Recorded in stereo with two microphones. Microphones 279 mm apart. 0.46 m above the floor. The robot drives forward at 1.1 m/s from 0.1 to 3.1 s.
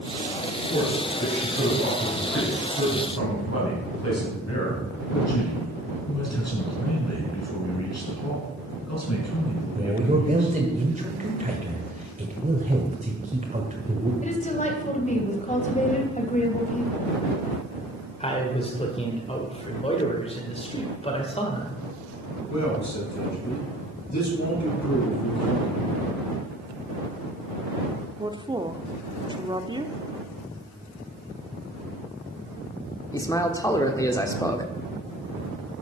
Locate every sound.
0.7 s a man speaking: 35° left (ahead or behind), 5.5 m; by 4.8 s 60° left (ahead or behind), 3.5 m
5.1 s a man speaking: 65° left (ahead or behind), 6.5 m
9.8 s a man speaking: 25° right (ahead or behind), 1.6 m
14.2 s a woman speaking: 25° left (ahead or behind), 2.5 m
18.2 s a man speaking: 20° left (ahead or behind), 1.7 m
22.5 s a man speaking: 75° left (ahead or behind), 4 m
28.2 s a woman speaking: 15° right (ahead or behind), 0.7 m
33.1 s a man speaking: 10° left (ahead or behind), 1.2 m